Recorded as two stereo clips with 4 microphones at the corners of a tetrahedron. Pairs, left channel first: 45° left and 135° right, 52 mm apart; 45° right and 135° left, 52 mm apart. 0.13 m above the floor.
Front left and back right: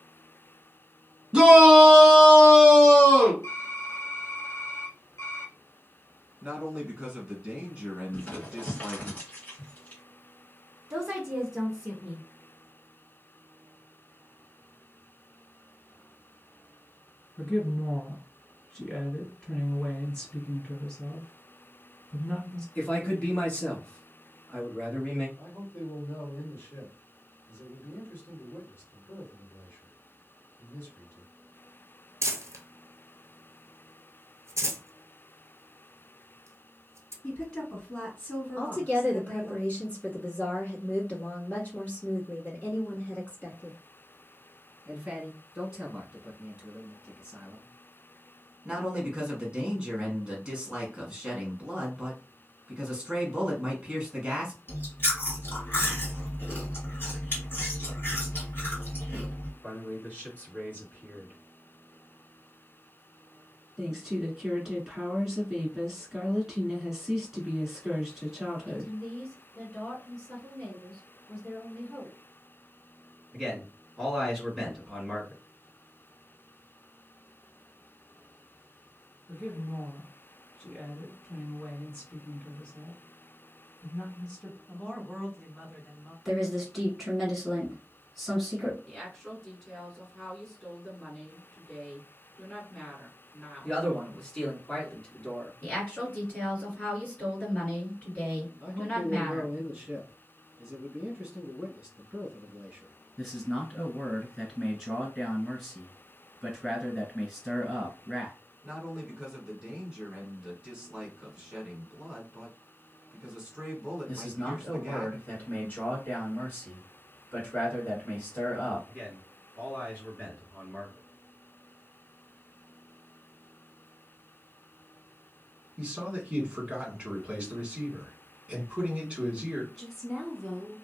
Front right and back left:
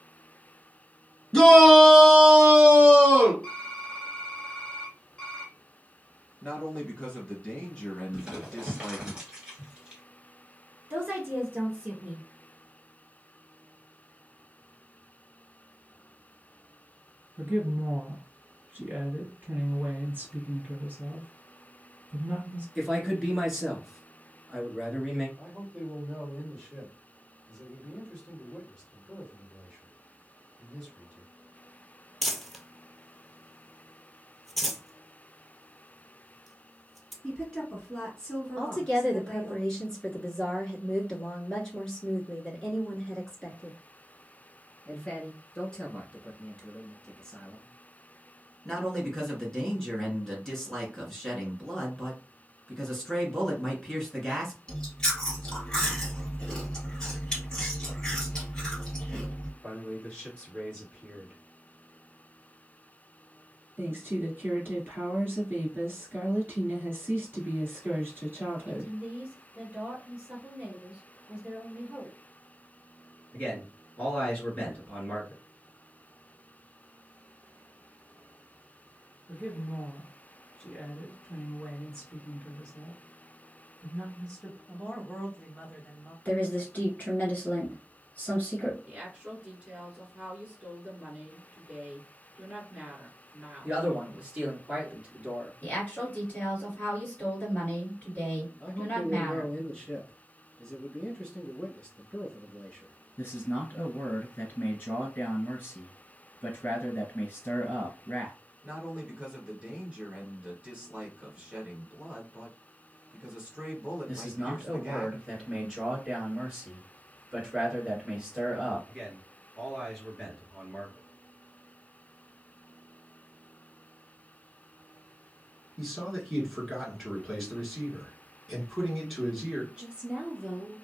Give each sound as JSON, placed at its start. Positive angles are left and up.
{"t": 1.3, "sound": "a shout", "azimuth_deg": -100, "distance_m": 1.4}
{"t": 3.4, "sound": "typing on a keyboard", "azimuth_deg": 30, "distance_m": 1.3}
{"t": 6.4, "sound": "a man speaking", "azimuth_deg": -85, "distance_m": 1.2}
{"t": 8.1, "sound": "crumpling", "azimuth_deg": 75, "distance_m": 1.5}
{"t": 10.9, "sound": "a woman speaking", "azimuth_deg": 150, "distance_m": 1.2}
{"t": 17.4, "sound": "a woman speaking", "azimuth_deg": 110, "distance_m": 1.8}
{"t": 22.8, "sound": "a man speaking", "azimuth_deg": 60, "distance_m": 1.2}
{"t": 25.4, "sound": "a man speaking", "azimuth_deg": 35, "distance_m": 1.7}
{"t": 32.2, "sound": "crumpling", "azimuth_deg": -135, "distance_m": 0.6}
{"t": 37.2, "sound": "a woman speaking", "azimuth_deg": 10, "distance_m": 1.6}
{"t": 38.6, "sound": "a woman speaking", "azimuth_deg": 20, "distance_m": 1.4}
{"t": 44.9, "sound": "a man speaking", "azimuth_deg": -90, "distance_m": 1.0}
{"t": 48.6, "sound": "a man speaking", "azimuth_deg": -110, "distance_m": 1.4}
{"t": 54.7, "sound": "chewing", "azimuth_deg": 25, "distance_m": 1.9}
{"t": 59.6, "sound": "a man speaking", "azimuth_deg": 10, "distance_m": 1.9}
{"t": 63.8, "sound": "a woman speaking", "azimuth_deg": 145, "distance_m": 1.5}
{"t": 68.6, "sound": "a woman speaking", "azimuth_deg": 90, "distance_m": 1.5}
{"t": 73.3, "sound": "a man speaking", "azimuth_deg": -55, "distance_m": 1.8}
{"t": 79.3, "sound": "a woman speaking", "azimuth_deg": -5, "distance_m": 1.5}
{"t": 84.7, "sound": "a man speaking", "azimuth_deg": -10, "distance_m": 1.3}
{"t": 86.2, "sound": "a woman speaking", "azimuth_deg": -50, "distance_m": 1.7}
{"t": 88.8, "sound": "a woman speaking", "azimuth_deg": 110, "distance_m": 1.7}
{"t": 93.6, "sound": "a man speaking", "azimuth_deg": 105, "distance_m": 1.5}
{"t": 95.6, "sound": "a woman speaking", "azimuth_deg": 5, "distance_m": 1.8}
{"t": 98.6, "sound": "a man speaking", "azimuth_deg": -95, "distance_m": 1.1}
{"t": 103.2, "sound": "a man speaking", "azimuth_deg": -45, "distance_m": 1.9}
{"t": 108.6, "sound": "a man speaking", "azimuth_deg": 170, "distance_m": 1.6}
{"t": 114.1, "sound": "a man speaking", "azimuth_deg": 55, "distance_m": 1.7}
{"t": 118.9, "sound": "a man speaking", "azimuth_deg": 40, "distance_m": 2.0}
{"t": 125.8, "sound": "a man speaking", "azimuth_deg": -130, "distance_m": 1.7}
{"t": 129.7, "sound": "a woman speaking", "azimuth_deg": 125, "distance_m": 1.2}